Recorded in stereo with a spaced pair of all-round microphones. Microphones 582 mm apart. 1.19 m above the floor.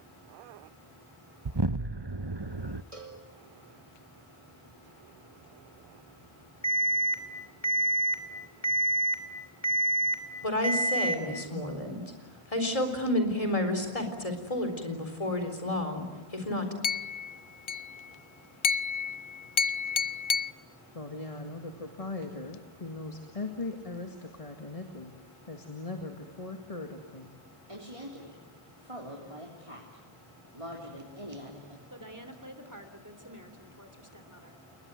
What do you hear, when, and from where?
1.4 s an explosion: 45° right (ahead or behind), 0.6 m
2.9 s a cowbell: 70° right (ahead or behind), 3 m
6.6 s an alarm: 25° left (ahead or behind), 2.5 m
10.4 s a woman speaking: 80° left, 4.5 m
16.8 s a clink: 55° left (ahead or behind), 0.6 m
20.9 s a woman speaking: 75° left (ahead or behind), 2 m
27.7 s a woman speaking: 65° right (ahead or behind), 3.5 m
31.9 s a woman speaking: 30° right (ahead or behind), 3 m